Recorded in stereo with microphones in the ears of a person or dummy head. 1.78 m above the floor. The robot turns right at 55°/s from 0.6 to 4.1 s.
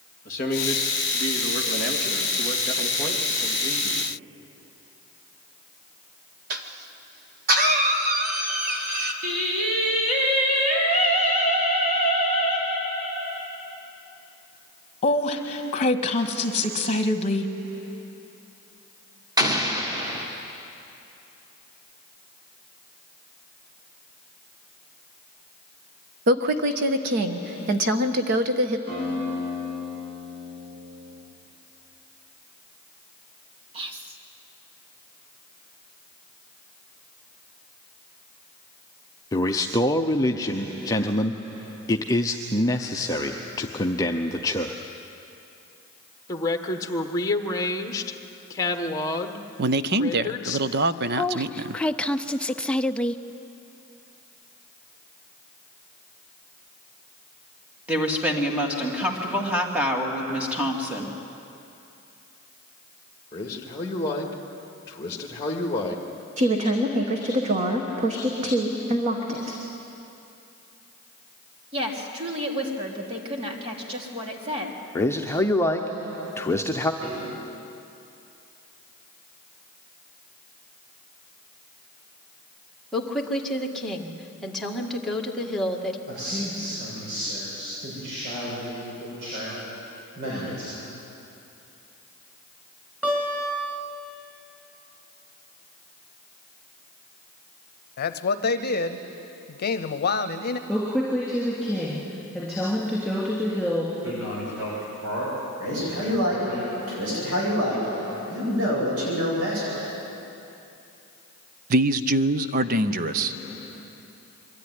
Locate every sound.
0.2 s a man speaking: 50° left, 2.5 m; by 4.1 s 120° right, 2.5 m
6.5 s a cough: 60° right (ahead or behind), 2 m
9.2 s singing: 45° right (ahead or behind), 3 m
15.0 s a woman speaking: 35° left (ahead or behind), 1.4 m
19.4 s an explosion: 15° right (ahead or behind), 1.6 m
26.3 s a woman speaking: 50° right (ahead or behind), 1.1 m
28.9 s a guitar: 60° right (ahead or behind), 7 m
33.7 s whispering: 35° right (ahead or behind), 2 m
39.3 s a man speaking: 15° left (ahead or behind), 0.7 m
46.3 s a woman speaking: 15° left (ahead or behind), 1.4 m
49.6 s a man speaking: 65° right (ahead or behind), 0.6 m
51.2 s a woman speaking: 5° left (ahead or behind), 0.7 m
57.9 s a woman speaking: 10° right (ahead or behind), 2.5 m
63.3 s a man speaking: 15° left (ahead or behind), 1.8 m
66.4 s a woman speaking: 35° right (ahead or behind), 1.2 m
71.7 s a woman speaking: 40° right (ahead or behind), 3 m
75.0 s a man speaking: 15° left (ahead or behind), 0.6 m
77.0 s a piano: 30° right (ahead or behind), 9 m
82.9 s a woman speaking: 5° right (ahead or behind), 2 m
86.1 s a man speaking: 70° right (ahead or behind), 7 m
93.0 s a guitar: 5° right (ahead or behind), 4 m
98.0 s a man speaking: 55° left (ahead or behind), 0.7 m
100.7 s a woman speaking: centre (ahead or behind), 3 m
104.0 s a man speaking: 80° right, 5.5 m
105.6 s a man speaking: 80° right, 10 m
111.7 s a man speaking: 55° right (ahead or behind), 0.7 m